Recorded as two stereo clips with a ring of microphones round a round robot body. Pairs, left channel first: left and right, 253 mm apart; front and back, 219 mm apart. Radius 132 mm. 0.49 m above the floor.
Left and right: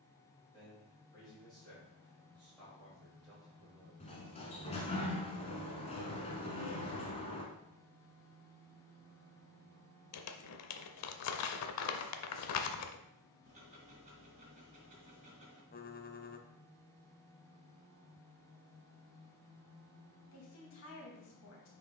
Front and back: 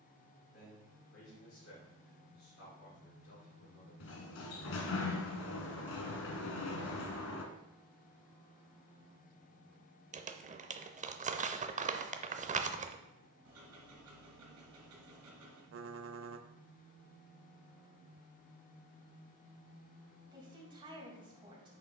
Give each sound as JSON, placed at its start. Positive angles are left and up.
{"t": 0.5, "sound": "a man speaking", "azimuth_deg": 20, "distance_m": 3.5}
{"t": 4.0, "sound": "a sliding door", "azimuth_deg": 20, "distance_m": 1.2}
{"t": 10.1, "sound": "crumpling", "azimuth_deg": 120, "distance_m": 0.6}
{"t": 13.4, "sound": "ticking", "azimuth_deg": -150, "distance_m": 2.5}
{"t": 15.7, "sound": "typing on a keyboard", "azimuth_deg": 150, "distance_m": 0.6}
{"t": 20.3, "sound": "a woman speaking", "azimuth_deg": 115, "distance_m": 3.0}